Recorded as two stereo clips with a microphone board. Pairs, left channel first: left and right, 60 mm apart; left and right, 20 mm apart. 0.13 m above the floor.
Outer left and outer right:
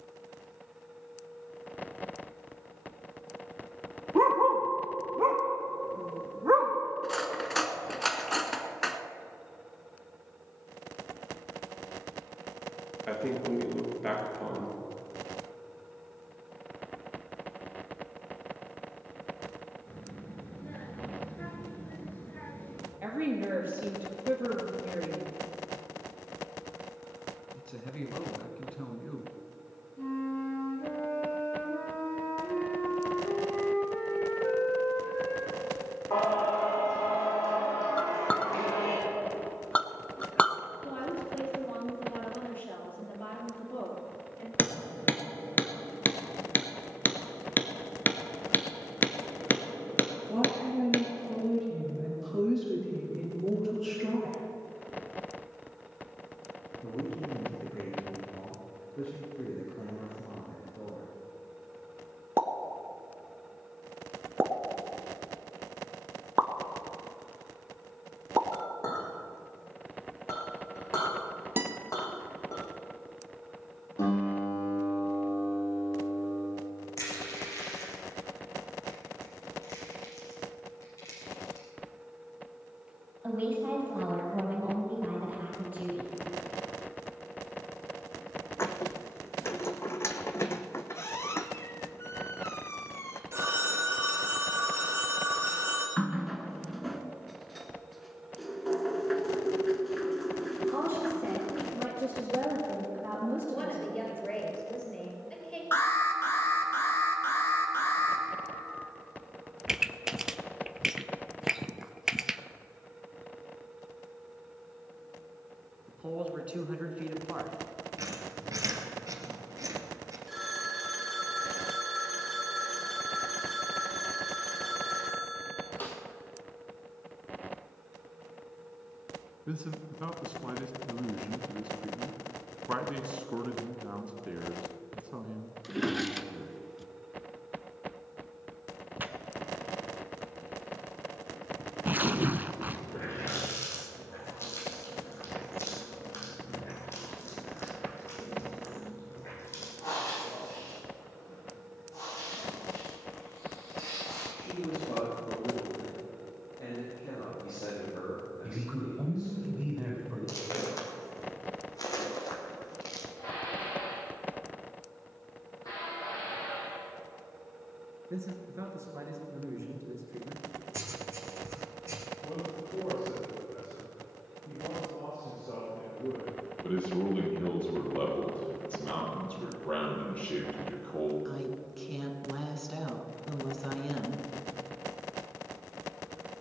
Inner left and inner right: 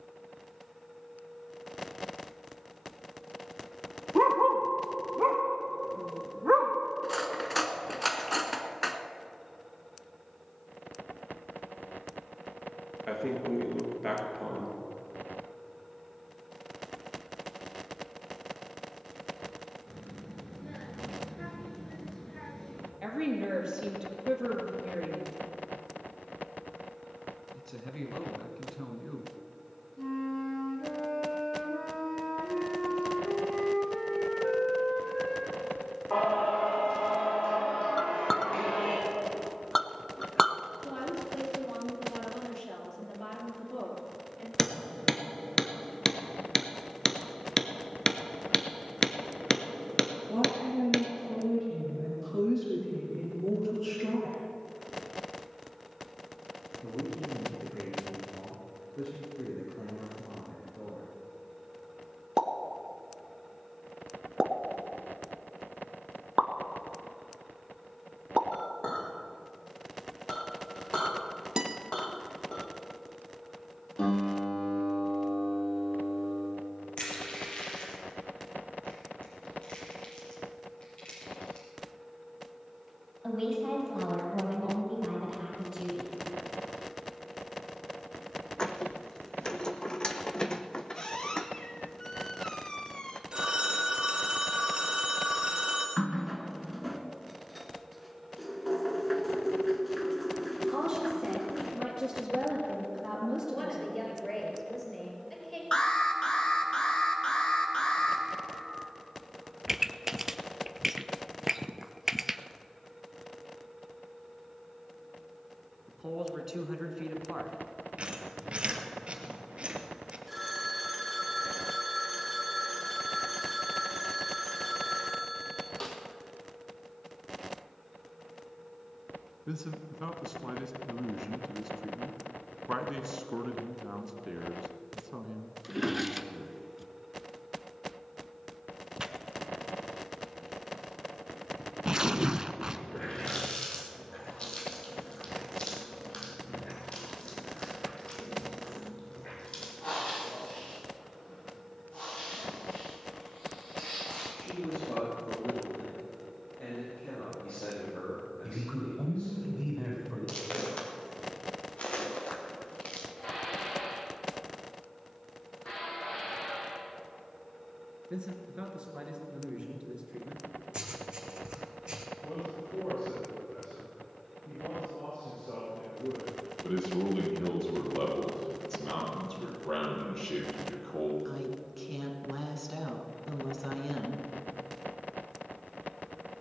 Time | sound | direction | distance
4.2 | a dog barking | 45° right (ahead or behind) | 1.5 m
7.0 | cutlery clinking | centre (ahead or behind) | 0.9 m
13.1 | a man speaking | centre (ahead or behind) | 2.5 m
19.9 | a child speaking | 30° left (ahead or behind) | 1.7 m
23.0 | a woman speaking | 30° right (ahead or behind) | 2.5 m
27.5 | a man speaking | 15° left (ahead or behind) | 1.2 m
30.0 | a flute | 35° left (ahead or behind) | 2.5 m
36.1 | singing | 65° left (ahead or behind) | 6 m
38.0 | a clink | 20° left (ahead or behind) | 0.6 m
40.8 | a woman speaking | 30° left (ahead or behind) | 3.5 m
44.6 | hammering | 30° left (ahead or behind) | 0.9 m
50.3 | a woman speaking | 5° right (ahead or behind) | 3.5 m
56.8 | a man speaking | 40° left (ahead or behind) | 2.5 m
62.4 | a pop | 40° right (ahead or behind) | 0.7 m
68.5 | a clink | 65° left (ahead or behind) | 5 m
71.6 | a guitar | 35° right (ahead or behind) | 1.1 m
74.0 | a guitar | 60° left (ahead or behind) | 5.5 m
77.0 | crushing | 65° left (ahead or behind) | 4 m
83.2 | a woman speaking | 25° right (ahead or behind) | 4.5 m
88.6 | a squeak | 45° left (ahead or behind) | 0.7 m
93.3 | a phone ringing | 45° right (ahead or behind) | 1.8 m
96.0 | a running tap | centre (ahead or behind) | 1.0 m
100.7 | a woman speaking | 25° right (ahead or behind) | 3.5 m
103.5 | a woman speaking | 15° left (ahead or behind) | 3 m
105.7 | an alarm | 40° left (ahead or behind) | 2.0 m
109.7 | a pop | 10° right (ahead or behind) | 0.5 m
115.9 | a man speaking | 20° right (ahead or behind) | 1.5 m
118.0 | a squeak | 65° right (ahead or behind) | 1.3 m
120.3 | a phone ringing | 5° right (ahead or behind) | 2 m
125.8 | a snare drum | 30° left (ahead or behind) | 2.0 m
129.5 | a man speaking | 20° right (ahead or behind) | 1.1 m
135.6 | a drawer | centre (ahead or behind) | 0.6 m
139.0 | tearing paper | 30° right (ahead or behind) | 0.6 m
142.9 | a running tap | 45° left (ahead or behind) | 3 m
149.8 | breathing | 65° left (ahead or behind) | 5.5 m
154.3 | a man speaking | 75° left (ahead or behind) | 5 m
158.4 | a man speaking | 20° right (ahead or behind) | 5 m
160.3 | footsteps | 60° left (ahead or behind) | 3.5 m
163.2 | dishes clattering | 80° left | 5 m
168.1 | a man speaking | 50° right (ahead or behind) | 2.5 m
170.7 | writing | 50° right (ahead or behind) | 1.8 m
172.2 | a man speaking | 65° left (ahead or behind) | 5.5 m
176.6 | a man speaking | 20° left (ahead or behind) | 4 m
181.2 | a woman speaking | 5° left (ahead or behind) | 1.7 m